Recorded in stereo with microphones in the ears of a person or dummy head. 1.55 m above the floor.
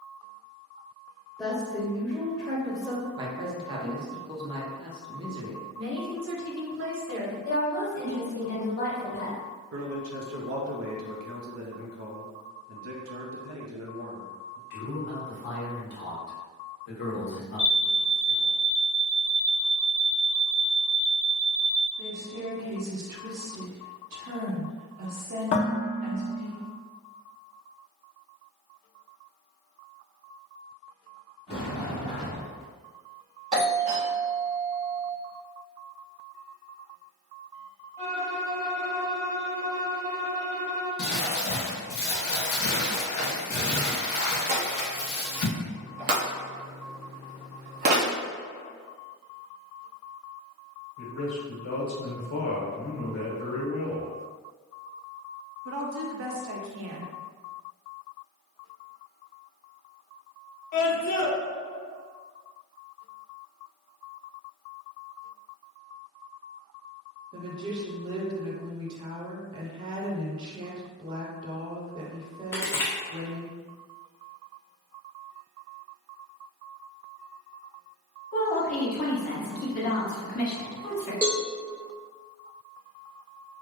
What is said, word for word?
Thus, the usual track of sub... My present happiness equals my past misery. Many things are taking place there. They are most interesting and delightful, Pat. Colonel Winchester walked away to a council that had been called, and Dick turned to Pennington and Warner. Drew about the fire and talked. The girls had not been working still. Their staircases twisted, turned, ascended, as people. And file, you know that very well. But I'll do the best I can. That's it! The magician lived in a gloomy tower and had an enchanted black dog that he fed with grain. Well, I'll pay you twenty cents to keep the dogs for commission. Answer.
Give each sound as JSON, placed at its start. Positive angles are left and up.
{"t": 1.4, "sound": "a woman speaking", "side_deg": 5, "distance_m": 0.6}
{"t": 3.2, "sound": "a man speaking", "side_deg": -25, "distance_m": 0.6}
{"t": 5.8, "sound": "a woman speaking", "side_deg": -65, "distance_m": 0.9}
{"t": 7.5, "sound": "a woman speaking", "side_deg": 40, "distance_m": 1.8}
{"t": 9.7, "sound": "a man speaking", "side_deg": -70, "distance_m": 0.6}
{"t": 14.7, "sound": "a man speaking", "side_deg": 60, "distance_m": 1.5}
{"t": 17.6, "sound": "an alarm", "side_deg": 35, "distance_m": 1.4}
{"t": 22.0, "sound": "a woman speaking", "side_deg": -65, "distance_m": 0.9}
{"t": 25.5, "sound": "dishes clattering", "side_deg": 40, "distance_m": 1.2}
{"t": 31.5, "sound": "a sliding door", "side_deg": 30, "distance_m": 1.6}
{"t": 33.5, "sound": "a doorbell", "side_deg": -30, "distance_m": 1.4}
{"t": 38.0, "sound": "a violin", "side_deg": -20, "distance_m": 1.4}
{"t": 41.0, "sound": "crumpling", "side_deg": 75, "distance_m": 1.7}
{"t": 44.5, "sound": "a drawer", "side_deg": -45, "distance_m": 1.0}
{"t": 51.0, "sound": "a man speaking", "side_deg": 70, "distance_m": 1.5}
{"t": 55.6, "sound": "a woman speaking", "side_deg": -70, "distance_m": 0.7}
{"t": 60.7, "sound": "a scream", "side_deg": 45, "distance_m": 1.2}
{"t": 67.3, "sound": "a woman speaking", "side_deg": -25, "distance_m": 0.8}
{"t": 72.5, "sound": "crushing", "side_deg": 15, "distance_m": 0.9}
{"t": 78.3, "sound": "a woman speaking", "side_deg": 45, "distance_m": 1.2}
{"t": 81.2, "sound": "a cowbell", "side_deg": -15, "distance_m": 1.2}